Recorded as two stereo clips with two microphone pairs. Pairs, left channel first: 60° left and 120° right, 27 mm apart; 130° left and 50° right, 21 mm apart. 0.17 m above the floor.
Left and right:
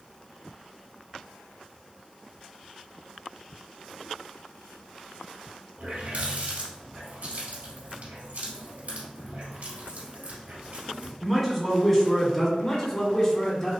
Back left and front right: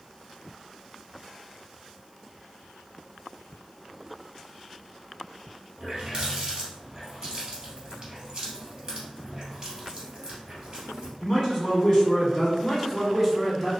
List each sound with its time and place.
5.8 s a running tap: 110° right, 1.8 m
11.2 s a man speaking: 150° left, 1.5 m
12.6 s a man speaking: 55° left, 1.0 m